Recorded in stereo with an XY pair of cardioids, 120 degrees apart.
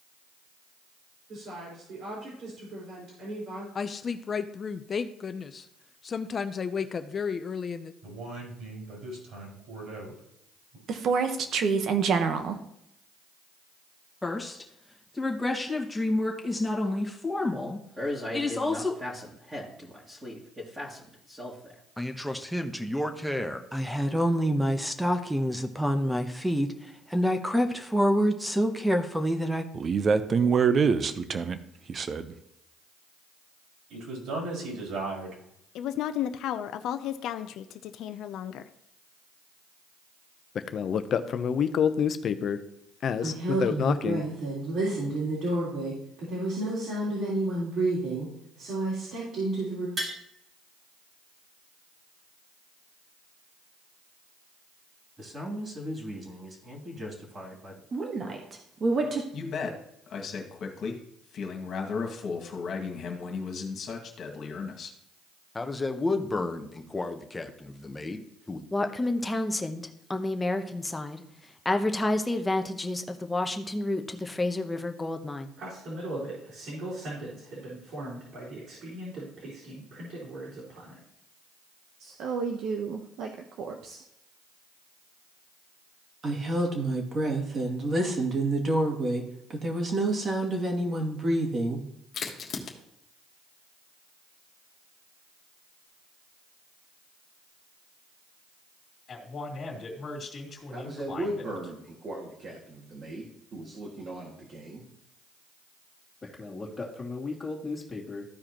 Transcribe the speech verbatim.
Besides, the object is to prevent any violence. I sleep right through, thank goodness. Sometimes I wake up very early in the... The wine being by this time poured out. The forest trees in general. First, the regression of dream work is not only formal, Urzite it is also... not fasten the head to my sleeve. It fastened itself there. I entrust him to your care. I had only my stockings upon my feet, and I crept forward so carefully that I... Leave that thing where it is, Lieutenant, he said. It was done as he desired. It was not in the power of all his gallantry to detain her longer. Vecna looked up from a week-old newspaper, as, without knocking... I held my breath and listened in the doorway, but there was no sound of anyone breathing, so I stepped into the room. The soundness of his reasoning is amply justified by the... One night, we went to... You bet, I said quickly, feeling rather a fool for ragging him when he was in such deadly earnest. How does that wood burn? Inquired the captain of the mate, who... Whatcom and Townsend, on the American side, advertised the advantages of the Washington route to the Fraser River gold mine. Across the middle of it, a single sentence had been formed by the expedient of pasting printed words upon it. So we do, like a corpse. I held my breath and listened in the doorway, but there was no sound of anyone breathing. At one end, it merged into an incline. How does that wood burn? Inquired the captain of the mate, who was looking on at the game. Vecna looked up from a week-old newspaper.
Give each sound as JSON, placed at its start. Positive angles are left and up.
{"t": 1.3, "sound": "a woman speaking", "azimuth_deg": -55, "distance_m": 5.0}
{"t": 3.8, "sound": "a woman speaking", "azimuth_deg": 35, "distance_m": 0.5}
{"t": 8.0, "sound": "a man speaking", "azimuth_deg": -60, "distance_m": 5.0}
{"t": 10.9, "sound": "a woman speaking", "azimuth_deg": -55, "distance_m": 1.1}
{"t": 14.2, "sound": "a woman speaking", "azimuth_deg": 10, "distance_m": 1.7}
{"t": 18.0, "sound": "a man speaking", "azimuth_deg": -15, "distance_m": 2.0}
{"t": 22.0, "sound": "a man speaking", "azimuth_deg": 0, "distance_m": 0.9}
{"t": 23.7, "sound": "a woman speaking", "azimuth_deg": 0, "distance_m": 0.8}
{"t": 29.7, "sound": "a man speaking", "azimuth_deg": -35, "distance_m": 0.7}
{"t": 33.9, "sound": "a man speaking", "azimuth_deg": -70, "distance_m": 5.0}
{"t": 35.8, "sound": "a woman speaking", "azimuth_deg": 70, "distance_m": 0.5}
{"t": 40.5, "sound": "a man speaking", "azimuth_deg": 50, "distance_m": 0.7}
{"t": 43.2, "sound": "a woman speaking", "azimuth_deg": -65, "distance_m": 4.0}
{"t": 50.0, "sound": "tapping", "azimuth_deg": -25, "distance_m": 2.5}
{"t": 55.2, "sound": "a man speaking", "azimuth_deg": -30, "distance_m": 2.5}
{"t": 57.9, "sound": "a woman speaking", "azimuth_deg": -35, "distance_m": 1.3}
{"t": 59.3, "sound": "a man speaking", "azimuth_deg": 55, "distance_m": 1.9}
{"t": 65.5, "sound": "a man speaking", "azimuth_deg": 15, "distance_m": 1.0}
{"t": 68.7, "sound": "a woman speaking", "azimuth_deg": 15, "distance_m": 0.9}
{"t": 75.6, "sound": "a man speaking", "azimuth_deg": -60, "distance_m": 4.0}
{"t": 82.0, "sound": "a woman speaking", "azimuth_deg": -65, "distance_m": 0.8}
{"t": 86.2, "sound": "a woman speaking", "azimuth_deg": -30, "distance_m": 2.0}
{"t": 92.1, "sound": "a crack", "azimuth_deg": 50, "distance_m": 1.5}
{"t": 99.1, "sound": "a man speaking", "azimuth_deg": 40, "distance_m": 2.5}
{"t": 100.7, "sound": "a man speaking", "azimuth_deg": -45, "distance_m": 2.0}
{"t": 106.2, "sound": "a man speaking", "azimuth_deg": 20, "distance_m": 2.5}